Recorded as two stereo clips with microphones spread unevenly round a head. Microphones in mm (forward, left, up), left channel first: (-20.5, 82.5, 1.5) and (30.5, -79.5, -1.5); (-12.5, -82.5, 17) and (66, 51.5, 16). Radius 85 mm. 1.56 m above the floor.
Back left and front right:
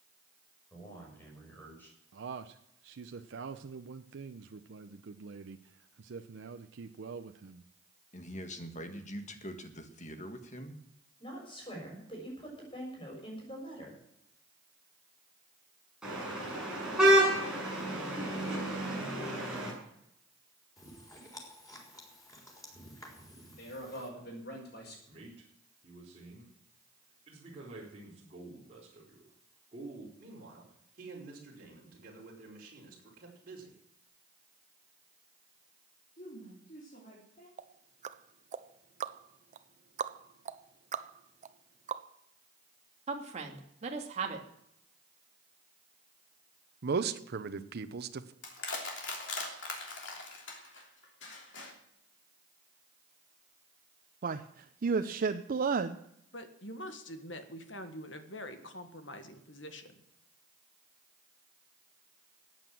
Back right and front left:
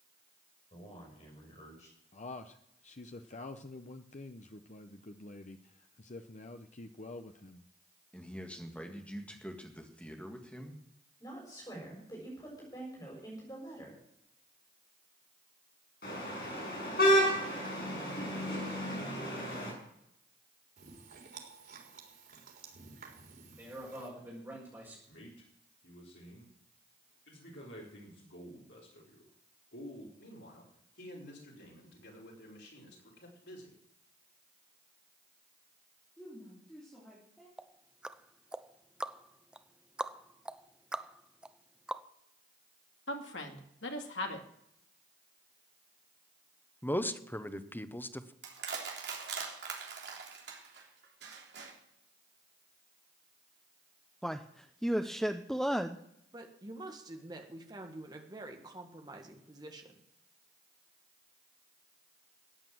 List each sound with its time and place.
0.7 s a man speaking: 175° right, 6 m
2.1 s a man speaking: 80° right, 0.8 m
8.1 s a man speaking: 155° left, 1.7 m
11.2 s a woman speaking: 170° left, 7 m
16.0 s a car horn: 160° right, 7 m
20.8 s chewing: 35° left, 4 m
23.6 s a man speaking: 140° left, 6 m
25.1 s a man speaking: 125° right, 4 m
30.2 s a man speaking: 110° right, 5.5 m
36.2 s a woman speaking: 155° left, 4 m
37.6 s ticking: 25° right, 0.7 m
43.1 s a woman speaking: 125° right, 2.5 m
46.8 s a man speaking: 40° right, 1.0 m
48.4 s crushing: 90° left, 3 m
54.2 s a man speaking: 35° right, 0.7 m
56.3 s a woman speaking: 130° left, 1.6 m